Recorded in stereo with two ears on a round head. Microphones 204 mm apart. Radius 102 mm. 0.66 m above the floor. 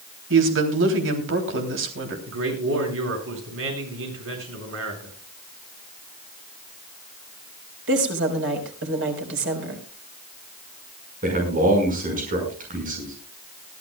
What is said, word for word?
He's been living in Brooklyn this winter. The Great War in Europe was demanding the intervention of America. This was on the night of the ninth of December. They have long since dropped to pieces.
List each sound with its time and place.
0.3 s a woman speaking: 60° right (ahead or behind), 3.5 m
2.3 s a man speaking: 60° right (ahead or behind), 7 m
7.9 s a woman speaking: 55° right (ahead or behind), 4 m
11.2 s a man speaking: 35° right (ahead or behind), 5.5 m